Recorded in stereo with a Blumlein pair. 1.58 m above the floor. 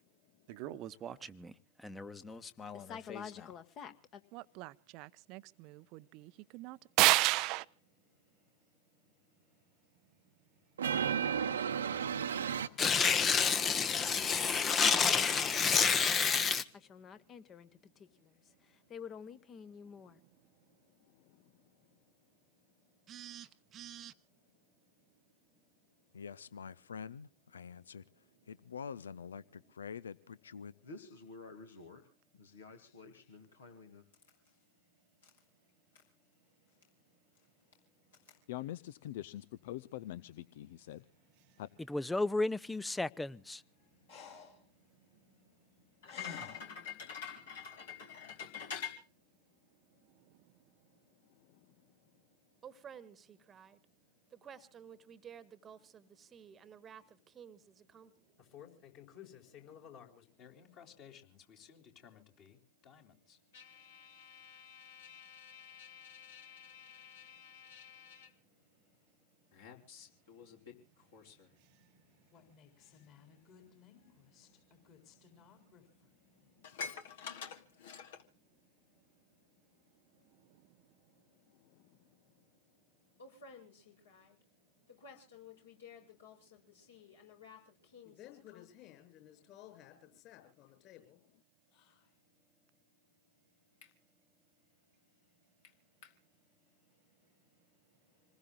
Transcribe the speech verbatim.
The girl was watching me, and there was no smile on her face now. The psychological effect of what Blackjack's next move would be, he could not... I shall not enter into particulars. They would only pain you more. Yes, my friend, I answered. It was an electric ray that put you with... This is where I resort, is the isolation and kindliness. The armistice conditions proposed by the Mensheviki, he said, have... It was over in a few seconds. Oh, friends, he cried. The quest on which we dared the gulfs of the sea and the wrath of kings is accomplished. A fourth and conclusive signal of alarm was... Their incrustations we soon determined to be diamonds. Perhaps it was a bit coarser. What makes a man a good linguist, a good stenographer? Oh, friends, he cried. The quest on which we dared the gulfs of the sea and the wrath of kings. He then put his hand in his tall hat that sat upon the table.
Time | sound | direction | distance
0.5 | a man speaking | 50° right | 1.1 m
2.7 | a woman speaking | 35° left | 1.6 m
4.3 | a woman speaking | 40° right | 0.7 m
7.0 | a gunshot | 40° right | 0.5 m
10.8 | a chime | 70° right | 1.0 m
12.8 | tearing paper | 25° left | 1.0 m
16.7 | a woman speaking | 30° left | 1.3 m
23.1 | a phone buzzing | 30° right | 0.8 m
26.1 | a man speaking | 70° left | 0.5 m
30.8 | a man speaking | 65° left | 2.5 m
34.1 | a crack | 65° left | 5.5 m
38.5 | a man speaking | 55° left | 0.6 m
41.8 | a man speaking | 10° left | 0.5 m
44.1 | breathing | 55° left | 5.5 m
46.0 | a rattle | 60° left | 4 m
52.6 | a woman speaking | 20° right | 1.4 m
58.4 | a man speaking | 45° left | 5 m
60.4 | a man speaking | 40° left | 3.5 m
63.5 | a trumpet | 60° left | 2.0 m
69.5 | a man speaking | 55° left | 5.5 m
72.3 | a woman speaking | 40° left | 4 m
76.6 | dishes clattering | 55° left | 1.7 m
83.2 | a woman speaking | 70° left | 7.5 m
88.0 | a man speaking | 40° left | 8 m
91.7 | whispering | 45° left | 8 m
93.8 | cutlery clinking | 50° left | 2 m